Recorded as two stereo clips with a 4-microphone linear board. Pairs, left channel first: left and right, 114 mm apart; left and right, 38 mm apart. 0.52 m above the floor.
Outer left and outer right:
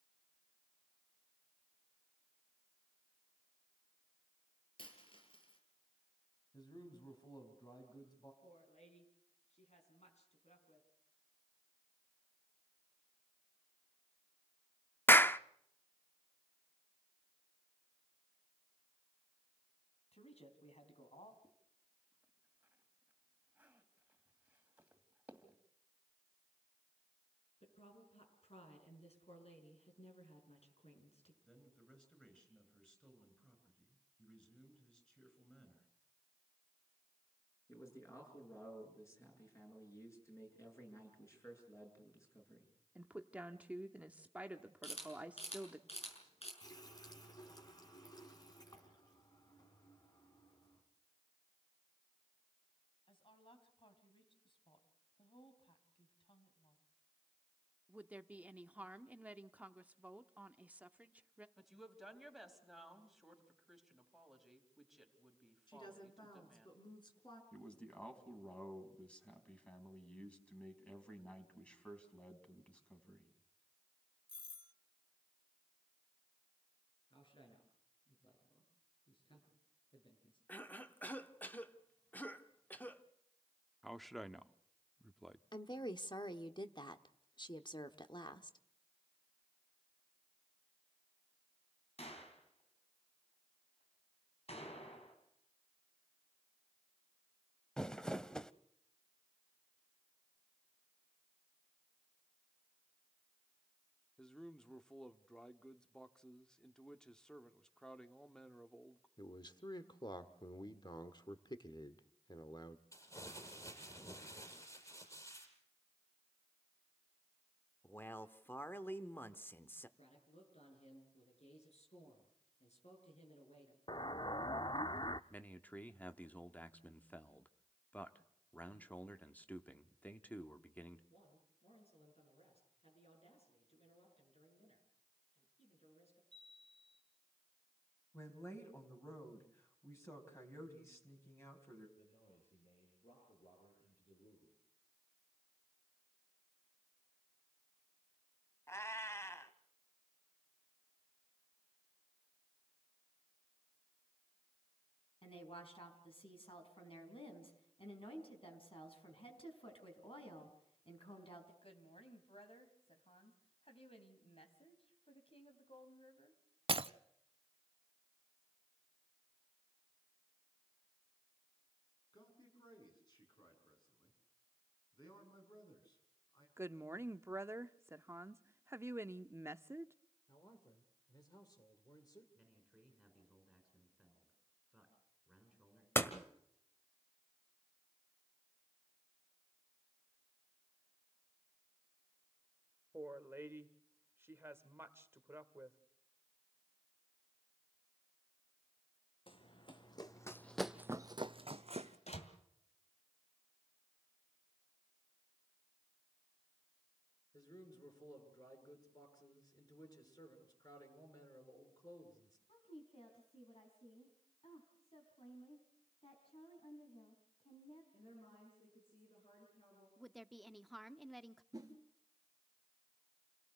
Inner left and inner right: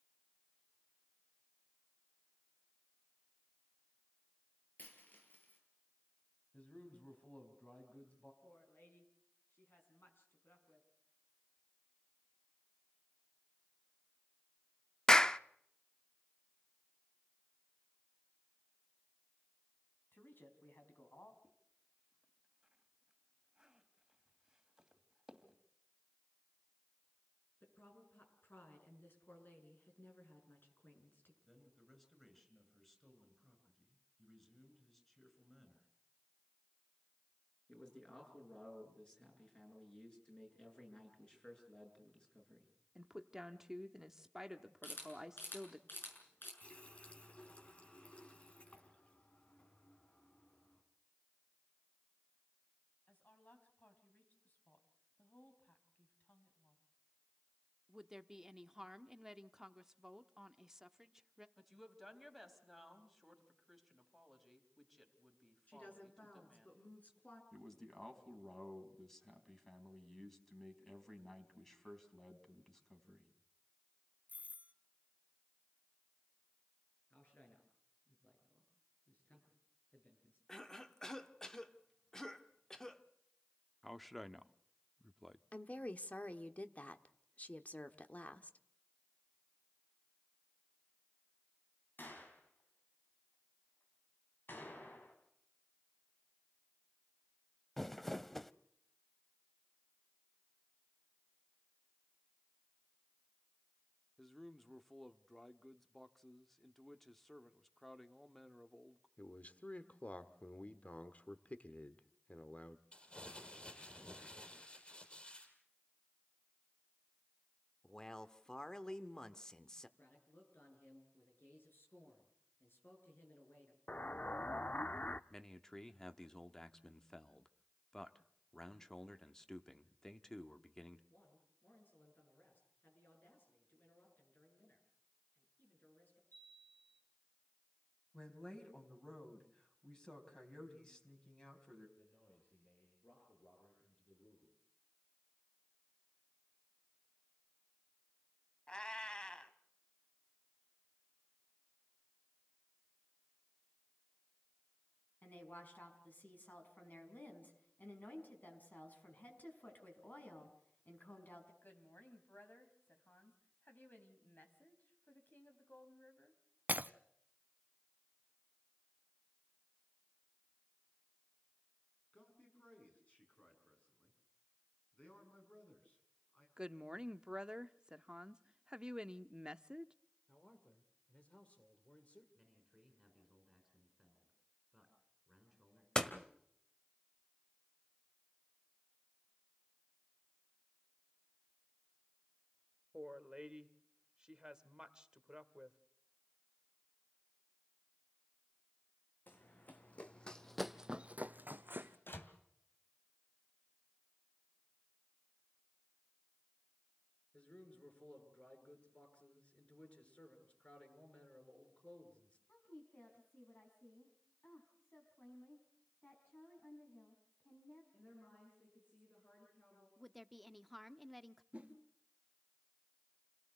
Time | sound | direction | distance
4.8 | a dropped coin | 50° left (ahead or behind) | 4.5 m
6.5 | a man speaking | 40° left (ahead or behind) | 3.5 m
8.4 | a woman speaking | 80° left | 5.5 m
15.1 | a clap | 20° left (ahead or behind) | 0.5 m
20.1 | a man speaking | 70° left (ahead or behind) | 3.5 m
21.4 | a zipper | 15° right (ahead or behind) | 2.5 m
27.6 | a woman speaking | 65° left (ahead or behind) | 6.5 m
31.4 | a man speaking | 10° left (ahead or behind) | 6.5 m
37.7 | a man speaking | 25° left (ahead or behind) | 7.5 m
43.0 | a woman speaking | 10° right (ahead or behind) | 1.1 m
44.8 | a camera shutter | 65° left (ahead or behind) | 7 m
46.6 | a running tap | 35° left (ahead or behind) | 3 m
53.1 | a woman speaking | 50° left (ahead or behind) | 4 m
57.9 | a woman speaking | 15° right (ahead or behind) | 1.0 m
61.6 | a woman speaking | centre (ahead or behind) | 4 m
65.7 | a woman speaking | 40° left (ahead or behind) | 6 m
67.5 | a man speaking | 10° left (ahead or behind) | 3.5 m
74.3 | a doorbell | 50° right (ahead or behind) | 2.5 m
77.1 | a man speaking | 45° left (ahead or behind) | 8 m
80.5 | a cough | 15° left (ahead or behind) | 1.3 m
83.8 | a man speaking | centre (ahead or behind) | 0.7 m
85.5 | a woman speaking | 40° left (ahead or behind) | 1.1 m
92.0 | a gunshot | 65° left (ahead or behind) | 4.5 m
97.8 | crumpling | 5° left (ahead or behind) | 0.6 m
104.2 | a man speaking | 5° left (ahead or behind) | 1.0 m
109.2 | a man speaking | 40° left (ahead or behind) | 1.1 m
112.9 | crumpling | 30° left (ahead or behind) | 5.5 m
117.8 | a man speaking | 20° left (ahead or behind) | 1.0 m
120.0 | a man speaking | 70° left (ahead or behind) | 7.5 m
123.9 | an explosion | 45° left (ahead or behind) | 0.6 m
125.3 | a man speaking | 15° left (ahead or behind) | 1.1 m
131.1 | a man speaking | 65° left (ahead or behind) | 8.5 m
136.3 | a chime | 60° left (ahead or behind) | 9 m
138.1 | a woman speaking | 25° left (ahead or behind) | 4.5 m
142.0 | a man speaking | 75° left (ahead or behind) | 8 m
148.7 | a cat meowing | 25° left (ahead or behind) | 1.2 m
155.2 | a woman speaking | 55° left (ahead or behind) | 5.5 m
161.6 | a woman speaking | 60° left (ahead or behind) | 3.5 m
166.7 | breaking glass | 55° right (ahead or behind) | 0.5 m
172.1 | a man speaking | 40° left (ahead or behind) | 6.5 m
176.6 | a woman speaking | 25° right (ahead or behind) | 0.7 m
180.3 | a man speaking | 35° left (ahead or behind) | 2.5 m
182.3 | a man speaking | 5° left (ahead or behind) | 5 m
185.9 | a door slam | 20° left (ahead or behind) | 1.6 m
192.9 | a woman speaking | 20° right (ahead or behind) | 1.5 m
199.3 | running footsteps | 50° left (ahead or behind) | 1.9 m
202.1 | a door slam | 75° left (ahead or behind) | 2 m
207.3 | a man speaking | 35° left (ahead or behind) | 6.5 m
212.5 | a woman speaking | 55° left (ahead or behind) | 3.5 m
217.9 | a woman speaking | 50° left (ahead or behind) | 8 m
220.0 | a woman speaking | centre (ahead or behind) | 0.7 m
221.5 | a whoosh | 35° right (ahead or behind) | 2.5 m